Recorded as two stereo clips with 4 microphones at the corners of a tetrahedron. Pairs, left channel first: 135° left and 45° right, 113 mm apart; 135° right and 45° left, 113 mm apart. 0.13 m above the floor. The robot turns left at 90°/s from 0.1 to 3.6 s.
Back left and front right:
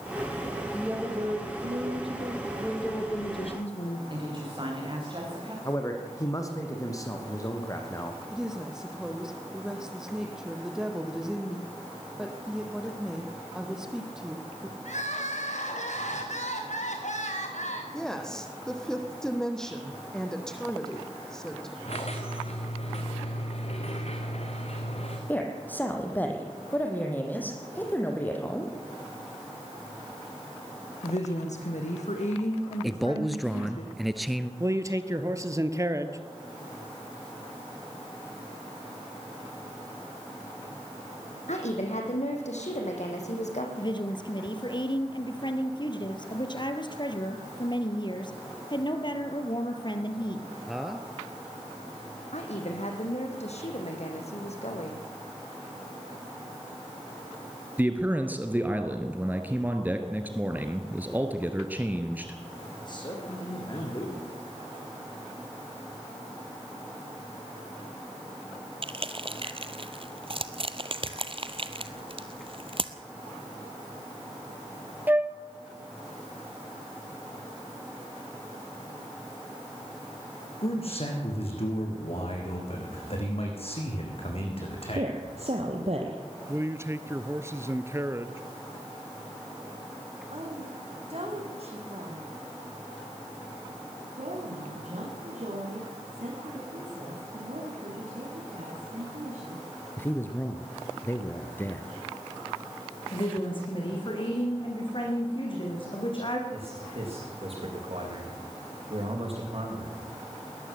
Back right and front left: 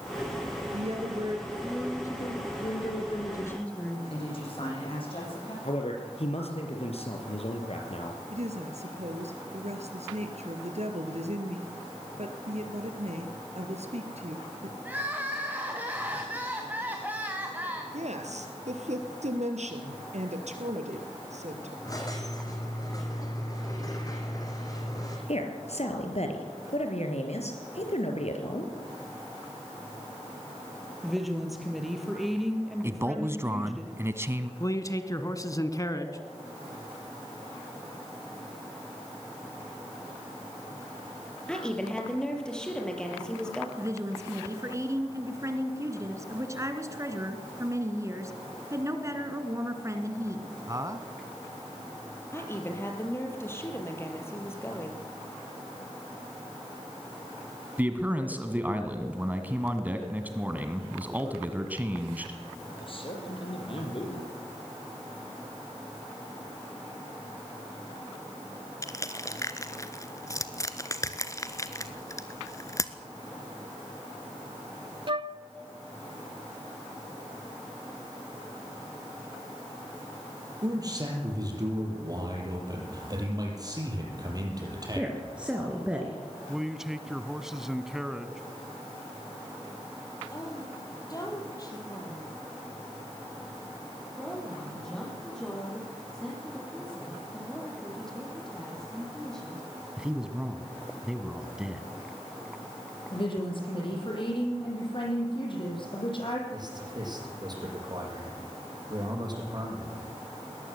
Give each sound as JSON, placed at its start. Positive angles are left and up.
{"t": 0.7, "sound": "a woman speaking", "azimuth_deg": 45, "distance_m": 3.5}
{"t": 4.1, "sound": "a woman speaking", "azimuth_deg": -95, "distance_m": 9.0}
{"t": 5.7, "sound": "a man speaking", "azimuth_deg": -165, "distance_m": 4.0}
{"t": 8.3, "sound": "a woman speaking", "azimuth_deg": 40, "distance_m": 3.0}
{"t": 14.8, "sound": "crying", "azimuth_deg": 120, "distance_m": 5.0}
{"t": 17.9, "sound": "a woman speaking", "azimuth_deg": 50, "distance_m": 3.5}
{"t": 21.9, "sound": "a squeak", "azimuth_deg": 165, "distance_m": 3.5}
{"t": 25.3, "sound": "a woman speaking", "azimuth_deg": -150, "distance_m": 4.0}
{"t": 31.0, "sound": "a woman speaking", "azimuth_deg": 135, "distance_m": 4.0}
{"t": 32.8, "sound": "a man speaking", "azimuth_deg": 45, "distance_m": 1.1}
{"t": 34.6, "sound": "a man speaking", "azimuth_deg": -90, "distance_m": 1.6}
{"t": 41.5, "sound": "a woman speaking", "azimuth_deg": 140, "distance_m": 4.5}
{"t": 43.8, "sound": "a woman speaking", "azimuth_deg": 100, "distance_m": 2.5}
{"t": 50.7, "sound": "a man speaking", "azimuth_deg": 40, "distance_m": 1.3}
{"t": 52.3, "sound": "a woman speaking", "azimuth_deg": 155, "distance_m": 4.0}
{"t": 57.8, "sound": "a man speaking", "azimuth_deg": 0, "distance_m": 1.5}
{"t": 62.8, "sound": "a man speaking", "azimuth_deg": -175, "distance_m": 6.0}
{"t": 68.8, "sound": "crushing", "azimuth_deg": -75, "distance_m": 1.1}
{"t": 75.1, "sound": "a flute", "azimuth_deg": 25, "distance_m": 0.7}
{"t": 80.6, "sound": "a man speaking", "azimuth_deg": 100, "distance_m": 6.0}
{"t": 85.0, "sound": "a woman speaking", "azimuth_deg": -35, "distance_m": 2.5}
{"t": 86.5, "sound": "a man speaking", "azimuth_deg": -35, "distance_m": 1.1}
{"t": 90.3, "sound": "a woman speaking", "azimuth_deg": -75, "distance_m": 5.5}
{"t": 94.2, "sound": "a woman speaking", "azimuth_deg": -50, "distance_m": 7.5}
{"t": 100.0, "sound": "a man speaking", "azimuth_deg": 115, "distance_m": 1.7}
{"t": 103.1, "sound": "a woman speaking", "azimuth_deg": 180, "distance_m": 6.5}
{"t": 106.5, "sound": "a man speaking", "azimuth_deg": -10, "distance_m": 7.0}